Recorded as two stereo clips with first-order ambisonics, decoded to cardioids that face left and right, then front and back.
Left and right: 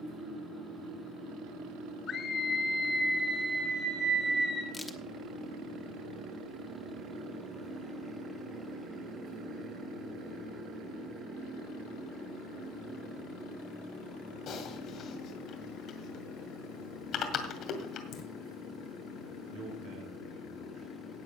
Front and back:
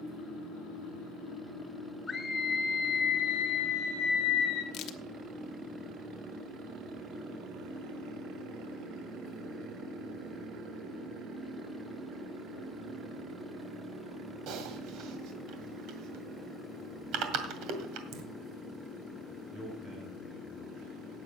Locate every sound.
2.1 s a scream: 60° left, 1.2 m; by 4.6 s 35° right, 1.6 m
4.7 s a crack: 10° left, 1.1 m
14.5 s typing on a keyboard: 145° left, 2.0 m
18.1 s dripping: 140° left, 2.0 m
19.5 s a man speaking: 120° right, 3 m